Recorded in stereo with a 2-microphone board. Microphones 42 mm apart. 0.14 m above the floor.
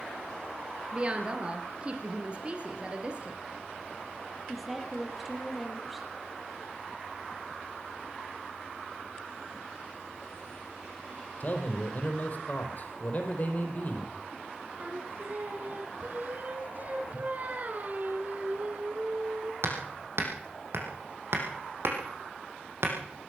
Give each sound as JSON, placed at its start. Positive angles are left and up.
{"t": 0.9, "sound": "a woman speaking", "side_deg": -30, "distance_m": 2.0}
{"t": 4.5, "sound": "a woman speaking", "side_deg": 0, "distance_m": 4.5}
{"t": 11.4, "sound": "a man speaking", "side_deg": 40, "distance_m": 4.0}
{"t": 14.8, "sound": "singing", "side_deg": -40, "distance_m": 1.1}
{"t": 19.6, "sound": "hammering", "side_deg": -70, "distance_m": 4.0}